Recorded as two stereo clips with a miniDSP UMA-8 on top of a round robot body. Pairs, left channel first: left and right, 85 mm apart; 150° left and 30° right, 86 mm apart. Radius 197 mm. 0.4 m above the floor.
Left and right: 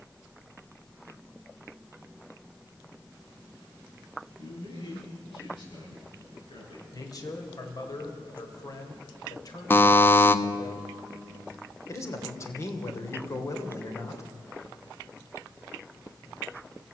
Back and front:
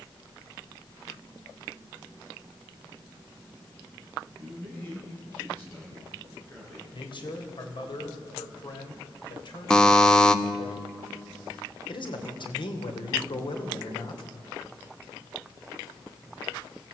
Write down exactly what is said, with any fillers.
Nature, our mother, our friend, our turn. It is nothing to me whether you go willingly or not.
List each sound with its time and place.
4.4 s a man speaking: 85° left, 8.5 m
6.9 s a man speaking: 130° left, 3.5 m
9.7 s a buzzer: 80° left, 1.3 m
11.9 s a man speaking: 140° left, 3 m